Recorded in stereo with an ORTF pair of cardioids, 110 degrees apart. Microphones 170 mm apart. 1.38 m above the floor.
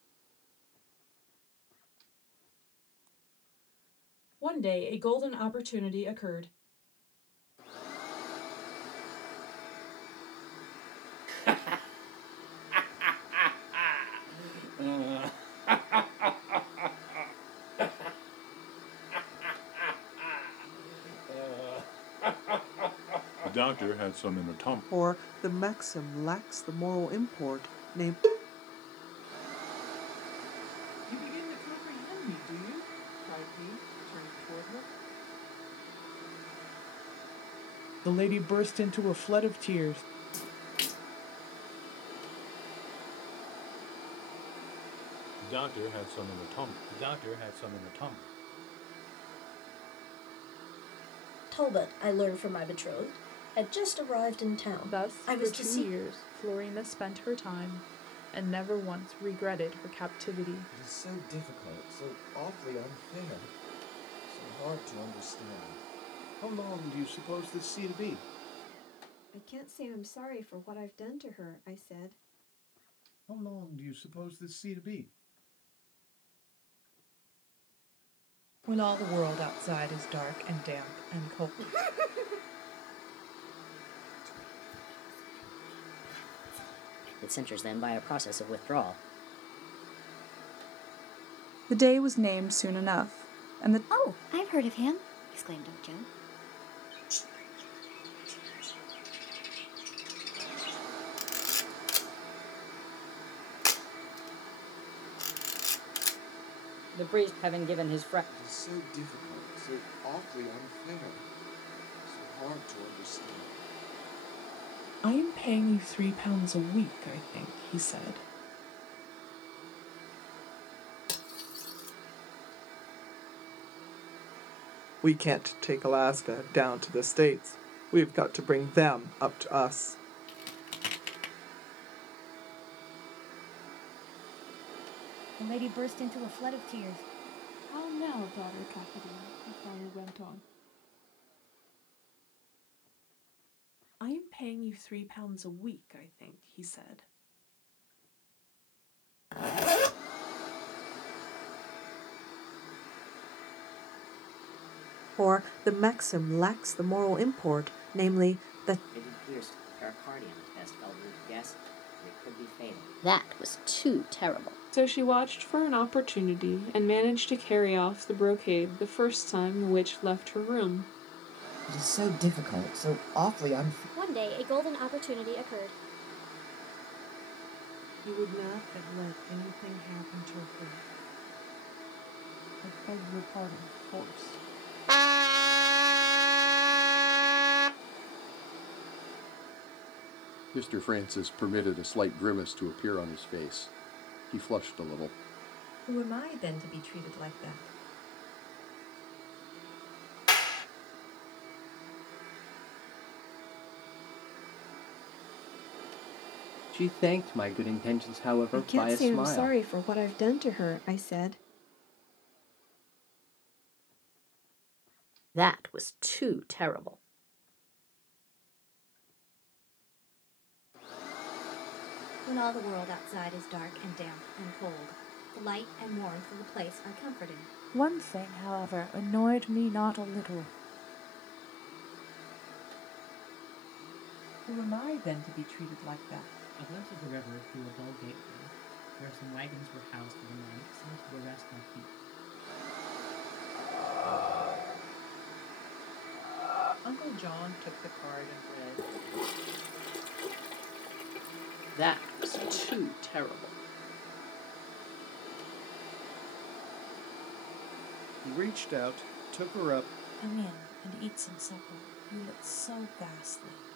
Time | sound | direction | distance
4.4 | a woman speaking | 65° left | 2 m
11.3 | laughter | 60° right | 0.6 m
17.8 | laughter | 65° left | 1.9 m
23.4 | a man speaking | 65° left | 1.0 m
24.9 | a woman speaking | 20° left | 0.6 m
28.2 | a cowbell | 20° right | 0.6 m
31.1 | a woman speaking | 65° left | 1.7 m
38.0 | a woman speaking | 45° left | 0.6 m
40.3 | a splash | 60° left | 1.4 m
45.4 | a man speaking | 35° left | 1.0 m
46.9 | a man speaking | 60° right | 1.1 m
51.5 | a woman speaking | 55° left | 1.9 m
54.9 | a woman speaking | 5° left | 0.8 m
60.7 | a man speaking | 65° left | 2.0 m
66.4 | a man speaking | 40° left | 1.2 m
69.3 | a woman speaking | 60° left | 1.8 m
73.3 | a man speaking | 50° left | 2 m
78.7 | a woman speaking | 50° right | 1.0 m
81.6 | laughter | 65° right | 1.1 m
84.2 | whispering | 65° left | 1.9 m
87.2 | a man speaking | 55° left | 0.7 m
91.7 | a woman speaking | 20° right | 0.5 m
93.9 | a woman speaking | 40° left | 0.7 m
96.9 | a bird | 60° left | 1.2 m
101.2 | a camera shutter | 20° left | 0.8 m
107.0 | a man speaking | 35° right | 0.7 m
108.3 | a man speaking | 70° left | 1.3 m
115.0 | a woman speaking | 45° left | 1.5 m
121.1 | cutlery clinking | 65° left | 1.8 m
125.0 | a woman speaking | 15° right | 0.7 m
130.3 | a crack | 50° left | 1.9 m
135.4 | a woman speaking | 50° right | 1.1 m
137.7 | a woman speaking | 40° left | 1.4 m
144.0 | a woman speaking | 65° left | 1.1 m
149.3 | a zipper | 50° left | 1.6 m
155.2 | a woman speaking | 15° right | 0.7 m
158.9 | a man speaking | 65° left | 1.5 m
163.0 | a woman speaking | 25° left | 0.6 m
164.7 | a woman speaking | 40° left | 0.9 m
171.7 | a man speaking | 25° right | 0.9 m
174.0 | a woman speaking | 30° right | 0.8 m
178.1 | a woman speaking | 45° right | 0.8 m
182.6 | a woman speaking | 50° left | 1.7 m
184.9 | a trumpet | 20° right | 0.8 m
190.5 | a man speaking | 30° left | 0.6 m
195.9 | a woman speaking | 50° left | 2 m
200.3 | a clap | 25° left | 0.8 m
206.7 | a man speaking | 25° left | 0.6 m
208.5 | a woman speaking | 65° left | 0.8 m
215.3 | a woman speaking | 15° right | 0.7 m
222.3 | a woman speaking | 60° left | 1.6 m
227.7 | a woman speaking | 15° left | 0.5 m
234.5 | a woman speaking | 40° left | 1.4 m
236.6 | a man speaking | 55° left | 2 m
243.6 | breathing | 60° left | 1.9 m
246.8 | a woman speaking | 55° left | 1.7 m
248.8 | a toilet flushing | 25° left | 1.0 m
251.8 | a woman speaking | 55° left | 1.3 m
258.2 | a man speaking | 55° right | 0.6 m
260.2 | a woman speaking | 35° left | 1.3 m